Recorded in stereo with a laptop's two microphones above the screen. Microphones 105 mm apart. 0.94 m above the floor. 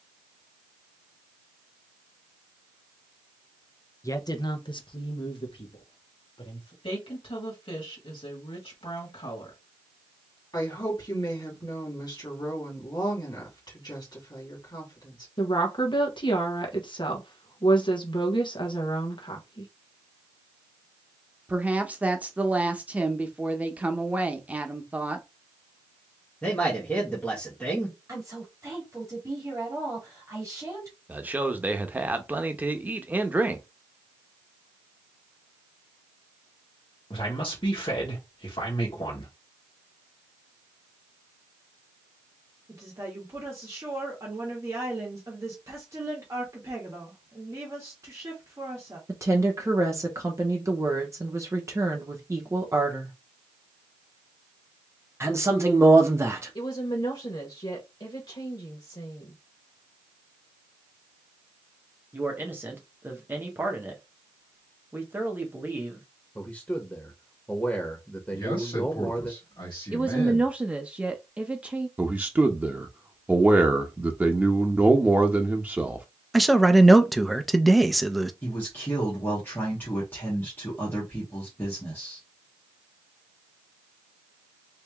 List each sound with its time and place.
4.0 s a man speaking: 30° left (ahead or behind), 0.6 m; by 6.7 s 55° left (ahead or behind), 1.8 m
6.8 s a woman speaking: 55° left (ahead or behind), 1.8 m
10.5 s a woman speaking: 40° left (ahead or behind), 2 m
15.4 s a woman speaking: 50° left (ahead or behind), 1.1 m
21.5 s a woman speaking: 15° right (ahead or behind), 0.9 m
26.4 s a man speaking: 15° left (ahead or behind), 1.5 m
28.1 s a woman speaking: 30° right (ahead or behind), 1.9 m
31.1 s a man speaking: 15° right (ahead or behind), 0.8 m
37.1 s a man speaking: 50° left (ahead or behind), 1.5 m
42.7 s a woman speaking: 30° right (ahead or behind), 1.2 m
49.1 s a woman speaking: 30° right (ahead or behind), 0.9 m
55.2 s a man speaking: 25° right (ahead or behind), 0.9 m
56.5 s a woman speaking: 45° left (ahead or behind), 1.3 m
62.1 s a man speaking: 20° right (ahead or behind), 1.0 m
66.3 s a man speaking: 15° left (ahead or behind), 1.0 m
68.3 s a man speaking: 45° left (ahead or behind), 1.9 m
69.9 s a woman speaking: 10° right (ahead or behind), 0.6 m
72.0 s a man speaking: 15° right (ahead or behind), 0.8 m
76.3 s a man speaking: centre (ahead or behind), 0.5 m
78.4 s a man speaking: 20° left (ahead or behind), 1.2 m